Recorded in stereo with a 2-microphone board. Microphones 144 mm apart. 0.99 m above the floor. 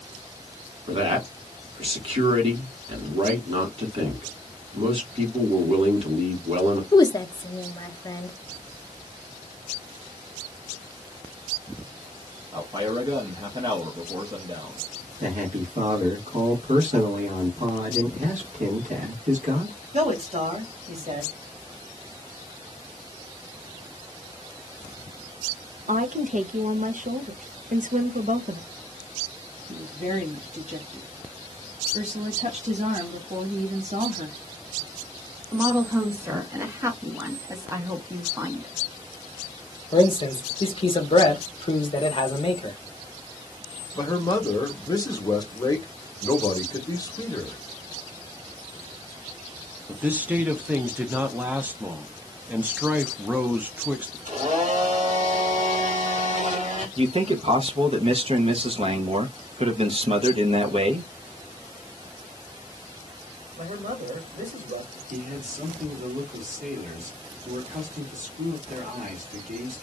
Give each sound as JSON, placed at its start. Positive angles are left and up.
{"t": 0.9, "sound": "a man speaking", "side_deg": -40, "distance_m": 1.9}
{"t": 6.9, "sound": "a woman speaking", "side_deg": 30, "distance_m": 0.6}
{"t": 12.5, "sound": "a man speaking", "side_deg": -30, "distance_m": 0.8}
{"t": 15.2, "sound": "a man speaking", "side_deg": -60, "distance_m": 1.6}
{"t": 19.9, "sound": "a man speaking", "side_deg": -50, "distance_m": 1.8}
{"t": 25.9, "sound": "a woman speaking", "side_deg": -65, "distance_m": 0.5}
{"t": 29.7, "sound": "a woman speaking", "side_deg": -50, "distance_m": 1.3}
{"t": 35.5, "sound": "a woman speaking", "side_deg": -20, "distance_m": 0.8}
{"t": 39.9, "sound": "a man speaking", "side_deg": 40, "distance_m": 0.8}
{"t": 44.0, "sound": "a man speaking", "side_deg": 25, "distance_m": 0.9}
{"t": 49.9, "sound": "a man speaking", "side_deg": -10, "distance_m": 0.5}
{"t": 54.3, "sound": "a blender", "side_deg": -60, "distance_m": 2.0}
{"t": 57.0, "sound": "a man speaking", "side_deg": -45, "distance_m": 0.7}
{"t": 63.6, "sound": "a man speaking", "side_deg": -65, "distance_m": 2.0}
{"t": 65.1, "sound": "a man speaking", "side_deg": -65, "distance_m": 1.8}